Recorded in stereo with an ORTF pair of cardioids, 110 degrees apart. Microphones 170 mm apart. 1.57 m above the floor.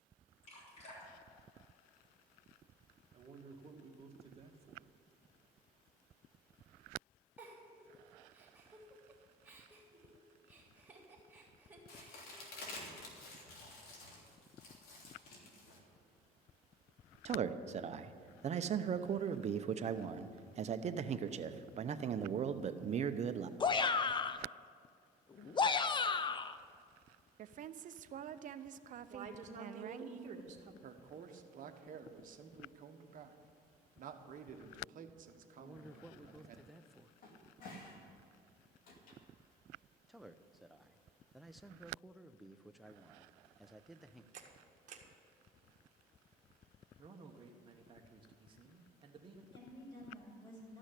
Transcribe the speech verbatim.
I wonder what we both did that for. Tell her, said I, that I sent her a quarter of beef which I won, as I did the handkerchief, by nothing in the world but mere good luck. Hoo-yah! Hoo-yah! Sir Francis swallowed down his coffee Why does not and rang eagerness come? Her coarse black hair was simply combed back, not braided into plaits since I wonder what we both did that for. Tell her, said I, that I sent her a quarter of beef which I won, as I did the handkerchief. There are no great manufactories to be seen, and the beef... Henry Dunlap was not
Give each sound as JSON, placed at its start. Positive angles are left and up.
{"t": 0.4, "sound": "dripping", "azimuth_deg": 40, "distance_m": 6.5}
{"t": 3.1, "sound": "a man speaking", "azimuth_deg": -35, "distance_m": 2.0}
{"t": 7.4, "sound": "a giggle", "azimuth_deg": -10, "distance_m": 3.5}
{"t": 11.9, "sound": "a crack", "azimuth_deg": 65, "distance_m": 3.5}
{"t": 17.2, "sound": "a man speaking", "azimuth_deg": -40, "distance_m": 0.8}
{"t": 23.6, "sound": "a shout", "azimuth_deg": 30, "distance_m": 0.8}
{"t": 27.4, "sound": "a woman speaking", "azimuth_deg": -50, "distance_m": 0.6}
{"t": 29.1, "sound": "a woman speaking", "azimuth_deg": -45, "distance_m": 1.9}
{"t": 30.8, "sound": "a man speaking", "azimuth_deg": -55, "distance_m": 1.3}
{"t": 35.6, "sound": "a man speaking", "azimuth_deg": 0, "distance_m": 0.6}
{"t": 37.2, "sound": "a cupboard door", "azimuth_deg": 60, "distance_m": 2.0}
{"t": 40.1, "sound": "a man speaking", "azimuth_deg": 0, "distance_m": 0.7}
{"t": 44.3, "sound": "a camera shutter", "azimuth_deg": -50, "distance_m": 1.8}
{"t": 47.0, "sound": "a man speaking", "azimuth_deg": -30, "distance_m": 1.4}
{"t": 49.5, "sound": "a woman speaking", "azimuth_deg": 30, "distance_m": 6.5}